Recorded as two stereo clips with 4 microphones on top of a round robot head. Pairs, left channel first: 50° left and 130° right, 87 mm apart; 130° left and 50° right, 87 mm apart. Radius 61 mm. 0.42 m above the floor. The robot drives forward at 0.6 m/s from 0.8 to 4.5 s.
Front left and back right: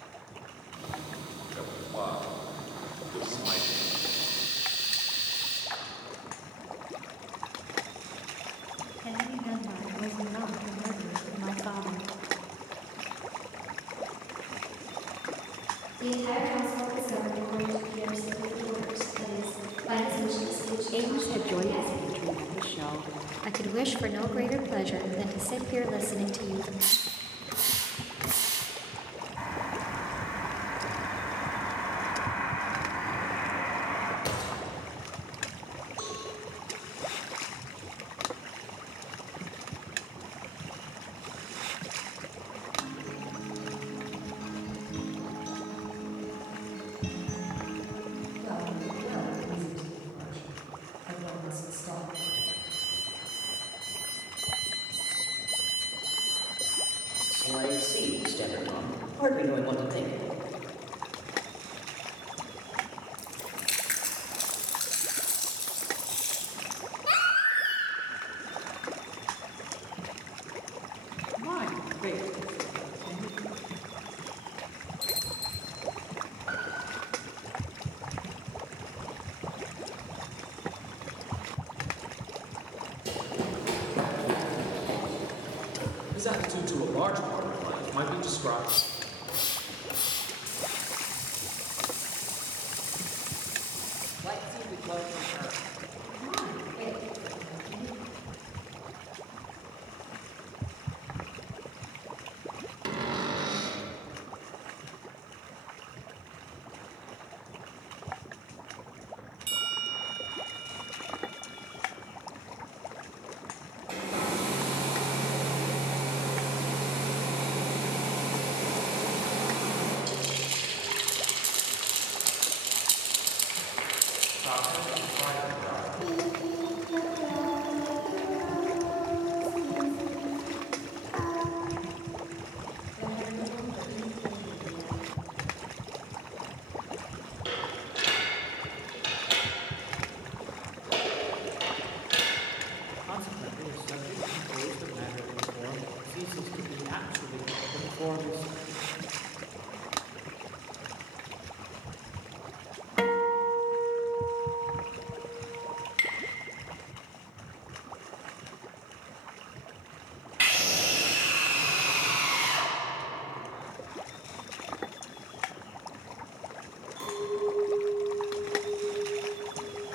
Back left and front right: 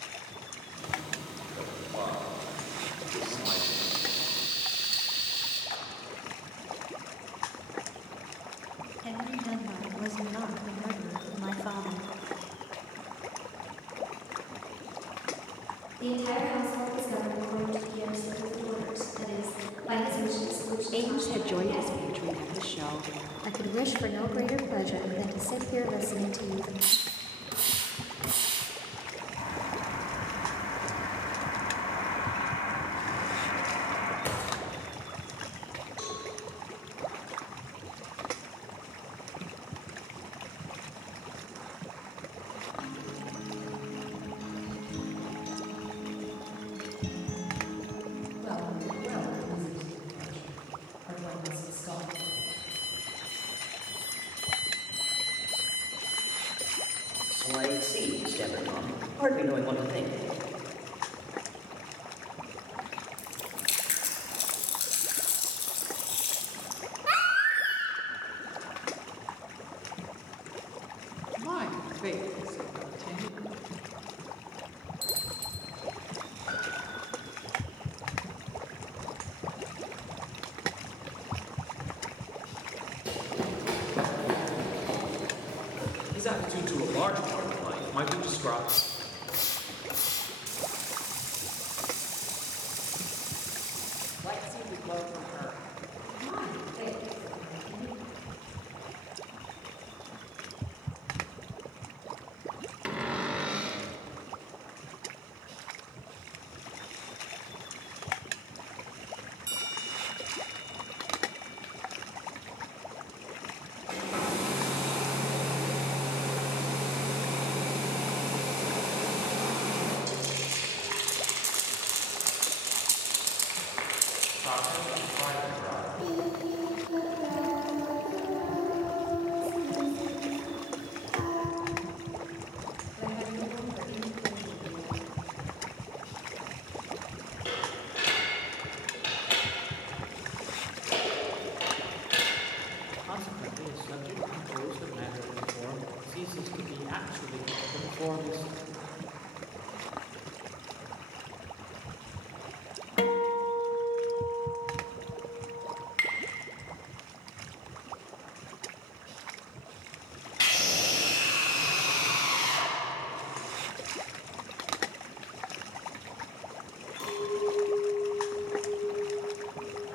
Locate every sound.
1.6 s a man speaking: 25° right, 1.9 m; by 4.4 s 100° right, 1.0 m
3.5 s frying: 55° right, 3 m; by 5.6 s 65° right, 2.5 m
5.7 s a splash: 125° left, 0.6 m
9.0 s a woman speaking: 40° left, 1.0 m
16.0 s a woman speaking: 170° right, 4 m
20.9 s a woman speaking: 65° left, 0.7 m
23.4 s a woman speaking: 140° left, 0.9 m
26.8 s a splash: 80° right, 0.7 m
29.4 s a bird: 135° left, 2.0 m
34.2 s a gunshot: 70° left, 1.2 m
36.0 s a cowbell: 175° left, 3 m
42.8 s a guitar: 150° left, 3 m
48.4 s a woman speaking: 155° right, 2.5 m
52.1 s an alarm clock: 155° right, 4 m
57.3 s a man speaking: 15° left, 1.8 m
63.2 s chewing: 130° left, 1.1 m
67.1 s a baby crying: 20° left, 1.2 m
71.4 s a woman speaking: 35° left, 1.2 m
75.0 s a bell: 35° right, 1.0 m
76.5 s a piano: 170° left, 1.7 m
83.0 s running footsteps: 125° right, 1.7 m
86.2 s a man speaking: 160° right, 1.4 m
88.7 s a splash: 80° left, 0.9 m
90.5 s frying: 5° right, 1.9 m
94.2 s a woman speaking: 170° left, 0.8 m
96.2 s a woman speaking: 110° right, 3.5 m
102.8 s a cupboard door: 125° right, 0.7 m
109.5 s a bell: 100° right, 1.6 m
113.9 s a hair dryer: 135° right, 4 m
120.1 s frying: 110° right, 1.0 m
124.3 s a man speaking: 155° right, 3 m
126.0 s singing: 50° right, 1.3 m
133.0 s a woman speaking: 75° left, 1.4 m
137.4 s a dropped coin: 160° right, 3 m
143.1 s a man speaking: 105° right, 1.1 m
147.5 s a dropped coin: 65° right, 2.5 m
153.0 s a guitar: 135° left, 0.6 m
156.0 s tapping: 50° left, 1.1 m
160.4 s a scream: 165° left, 3 m
167.0 s a clink: 170° left, 4 m